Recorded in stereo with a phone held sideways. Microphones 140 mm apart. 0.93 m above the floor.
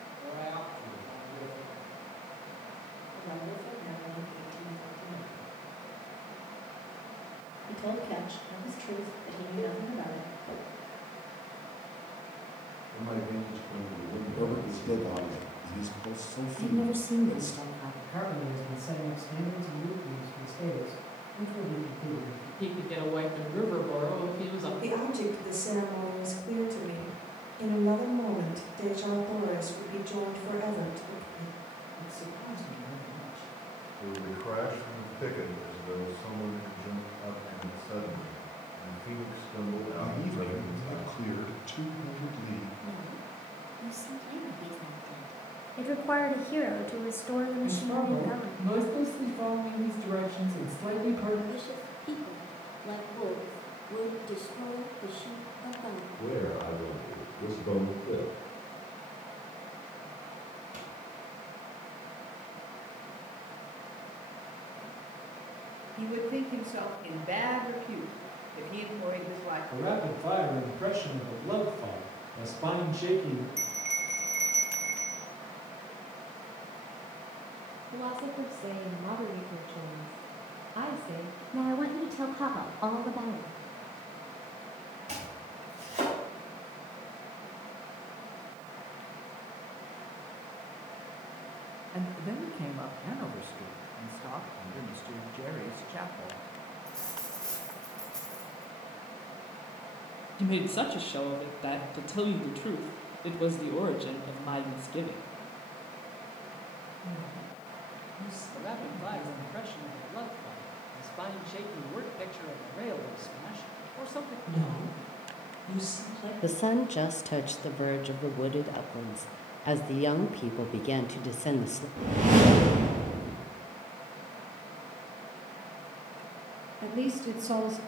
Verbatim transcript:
He told Ketch of his truth that he knew nothing about it. Herbert was dead on it, and he's so I've never seen this stuff happen. Carpenter has been setting up standards and routines for the stairs, which will be completed. He could get away from Riverboro if he was up. The object of the ceremony was clear to me. In another moment, Desjardins would be joined forever to the pit. It surprised me very much. There was a crash from the thicket as though someone had jumped up in it suddenly, and Phoenix stumbled out of the rains and cleared two hundred leagues. You see, he's not dead. It required a hero to restore the machinery going. Noiselessly following these directions and slightly pernicious people, like wolves, would destroy the sheep of God. Where, I wonder, was Bone Cliff? He would think himself in bad repute if he employed his life. A rapid-fire impression of a blood fight, a spine-shaking. Philosophers say moderate your choice. I say, now I want you to tell Papa all about it. And then we came up Hanover Street and stopped under Mister Jerry's chapel. He made such a show of it that, to tell you the truth, it was the origin of my misgiving. The rapid flags impression of a love fight, a spine-shaking word picture of a railway smash, or something. No. The sun just touched the verge of the wooded uplands as the young people began to descend the slope. At least it solves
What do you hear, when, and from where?
0.2 s a woman speaking: 60° right (ahead or behind), 2 m
3.1 s a woman speaking: 60° left (ahead or behind), 2 m
7.7 s a woman speaking: 65° left (ahead or behind), 2.5 m
9.6 s a cowbell: 45° left (ahead or behind), 1.1 m
12.9 s a man speaking: 50° right (ahead or behind), 4 m
14.4 s a man speaking: 60° left (ahead or behind), 1.2 m
16.6 s a woman speaking: 15° right (ahead or behind), 1.3 m
18.0 s a man speaking: 20° left (ahead or behind), 4 m
22.6 s a woman speaking: 5° left (ahead or behind), 2.5 m
24.8 s a woman speaking: 75° right (ahead or behind), 3 m
31.4 s a man speaking: 55° left (ahead or behind), 3.5 m
34.0 s a man speaking: 20° left (ahead or behind), 3 m
40.0 s a man speaking: 60° left (ahead or behind), 1.3 m
42.8 s a woman speaking: 50° right (ahead or behind), 1.5 m
45.8 s a woman speaking: 15° left (ahead or behind), 0.8 m
47.6 s a man speaking: 25° right (ahead or behind), 3.5 m
51.5 s a woman speaking: 40° left (ahead or behind), 1.8 m
56.2 s a man speaking: 80° left, 2 m
60.7 s a pop: 65° right (ahead or behind), 4 m
66.0 s a man speaking: 60° right (ahead or behind), 1.4 m
69.7 s a man speaking: 25° right (ahead or behind), 2.5 m
73.6 s a bell: 60° left (ahead or behind), 1.1 m
77.9 s a woman speaking: 55° right (ahead or behind), 0.8 m
81.5 s a woman speaking: 20° right (ahead or behind), 1.0 m
85.1 s chopping: 55° right (ahead or behind), 3 m
91.9 s a man speaking: 15° right (ahead or behind), 0.8 m
96.9 s a dropped coin: 5° left (ahead or behind), 3 m
100.4 s a woman speaking: 40° left (ahead or behind), 0.9 m
107.0 s a woman speaking: 85° right, 3.5 m
108.5 s a man speaking: 5° left (ahead or behind), 1.2 m
114.5 s a woman speaking: 40° left (ahead or behind), 3 m
116.4 s a woman speaking: 55° left (ahead or behind), 0.5 m
122.0 s a whoosh: 65° right (ahead or behind), 1.7 m
126.8 s a woman speaking: 60° right (ahead or behind), 1.2 m